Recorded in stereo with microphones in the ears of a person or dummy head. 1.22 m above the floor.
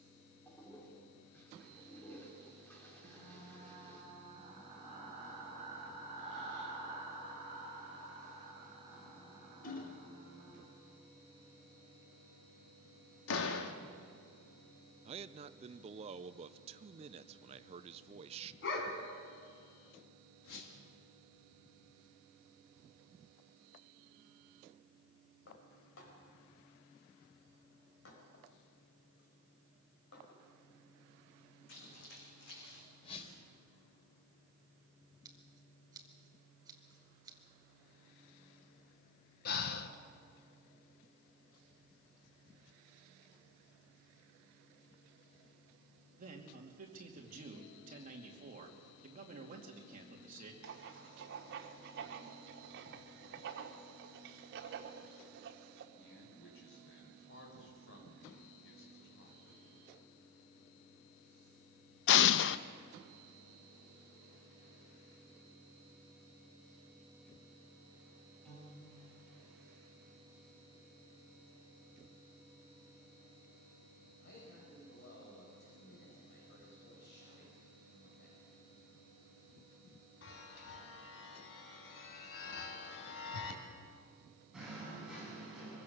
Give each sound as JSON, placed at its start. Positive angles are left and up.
{"t": 0.5, "sound": "a toilet flushing", "side_deg": 15, "distance_m": 3.0}
{"t": 3.0, "sound": "frying", "side_deg": -30, "distance_m": 8.0}
{"t": 9.6, "sound": "hammering", "side_deg": 45, "distance_m": 2.0}
{"t": 13.3, "sound": "a door slam", "side_deg": 75, "distance_m": 1.3}
{"t": 15.1, "sound": "a man speaking", "side_deg": -30, "distance_m": 0.5}
{"t": 18.6, "sound": "a dog barking", "side_deg": 65, "distance_m": 3.5}
{"t": 20.4, "sound": "a whoosh", "side_deg": 70, "distance_m": 2.5}
{"t": 25.5, "sound": "dishes clattering", "side_deg": 80, "distance_m": 4.5}
{"t": 31.7, "sound": "footsteps", "side_deg": 70, "distance_m": 4.5}
{"t": 33.0, "sound": "a whoosh", "side_deg": 30, "distance_m": 3.5}
{"t": 35.2, "sound": "scissors", "side_deg": -15, "distance_m": 1.3}
{"t": 39.5, "sound": "breathing", "side_deg": 50, "distance_m": 1.0}
{"t": 46.2, "sound": "a man speaking", "side_deg": -40, "distance_m": 2.5}
{"t": 50.6, "sound": "writing", "side_deg": -55, "distance_m": 1.4}
{"t": 56.0, "sound": "a man speaking", "side_deg": 70, "distance_m": 5.5}
{"t": 62.1, "sound": "an explosion", "side_deg": 65, "distance_m": 0.6}
{"t": 68.5, "sound": "a piano", "side_deg": 10, "distance_m": 8.0}
{"t": 74.2, "sound": "a man speaking", "side_deg": 60, "distance_m": 5.0}
{"t": 80.2, "sound": "a chime", "side_deg": 65, "distance_m": 2.5}
{"t": 84.5, "sound": "knocking", "side_deg": 0, "distance_m": 7.5}